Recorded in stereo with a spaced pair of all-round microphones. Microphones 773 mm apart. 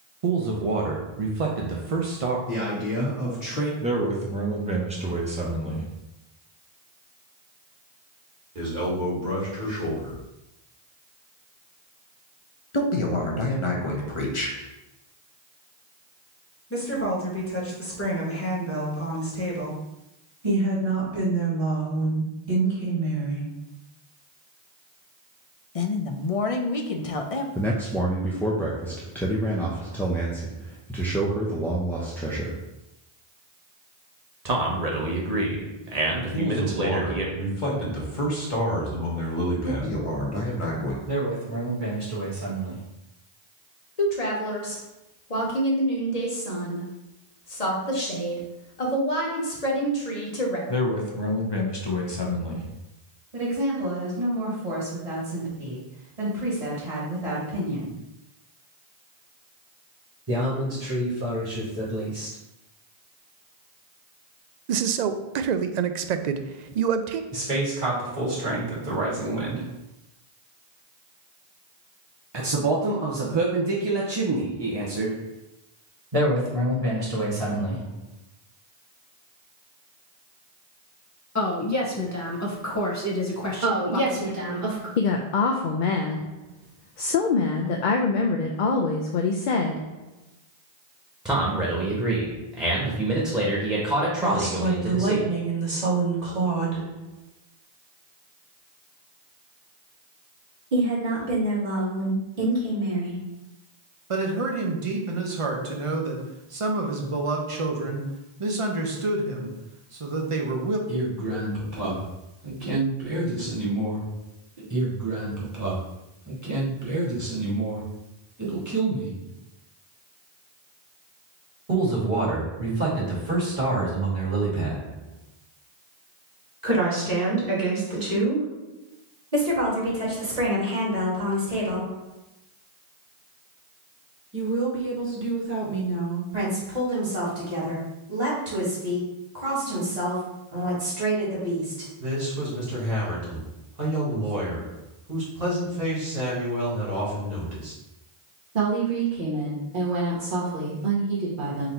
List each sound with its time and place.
0.2 s a man speaking: 45° right (ahead or behind), 0.7 m
2.5 s a man speaking: 55° left (ahead or behind), 1.3 m
3.8 s a man speaking: 10° right (ahead or behind), 0.6 m
8.6 s a man speaking: 65° right (ahead or behind), 2.0 m
12.7 s a man speaking: 40° left (ahead or behind), 0.8 m
16.7 s a woman speaking: 15° left (ahead or behind), 1.2 m
20.4 s a woman speaking: 55° right (ahead or behind), 2 m
25.8 s a woman speaking: 50° left (ahead or behind), 0.6 m
27.6 s a man speaking: 5° left (ahead or behind), 0.6 m
34.5 s a man speaking: 50° right (ahead or behind), 1.1 m
36.3 s a man speaking: 70° left (ahead or behind), 1.5 m
39.6 s a man speaking: 80° left, 1.1 m
41.1 s a man speaking: 70° right (ahead or behind), 1.8 m
44.0 s a woman speaking: 50° left (ahead or behind), 1.1 m
50.7 s a man speaking: 35° left (ahead or behind), 0.8 m
53.3 s a woman speaking: 50° right (ahead or behind), 1.7 m
60.3 s a man speaking: 30° right (ahead or behind), 1.3 m
64.7 s a man speaking: 60° right (ahead or behind), 0.5 m
67.3 s a man speaking: 75° right (ahead or behind), 2.0 m
72.3 s a man speaking: 35° right (ahead or behind), 0.7 m
76.1 s a man speaking: 40° right (ahead or behind), 1.5 m
81.3 s a woman speaking: 20° left (ahead or behind), 0.7 m
83.6 s a woman speaking: 75° right (ahead or behind), 1.6 m
85.0 s a woman speaking: 70° left (ahead or behind), 0.6 m
91.2 s a man speaking: 5° right (ahead or behind), 1.0 m
94.2 s a woman speaking: 60° right (ahead or behind), 1.8 m
100.7 s a woman speaking: 65° right (ahead or behind), 1.7 m
104.1 s a man speaking: 40° right (ahead or behind), 0.8 m
110.9 s a man speaking: 65° right (ahead or behind), 1.8 m
114.7 s a man speaking: 20° right (ahead or behind), 1.3 m
121.7 s a man speaking: 80° right, 2 m
126.6 s a woman speaking: 55° right (ahead or behind), 2 m
129.3 s a woman speaking: 50° right (ahead or behind), 1.5 m
134.3 s a woman speaking: 15° right (ahead or behind), 1.1 m
136.3 s a woman speaking: 55° right (ahead or behind), 2 m
142.0 s a man speaking: 55° right (ahead or behind), 2.5 m
148.6 s a woman speaking: 85° right, 1.3 m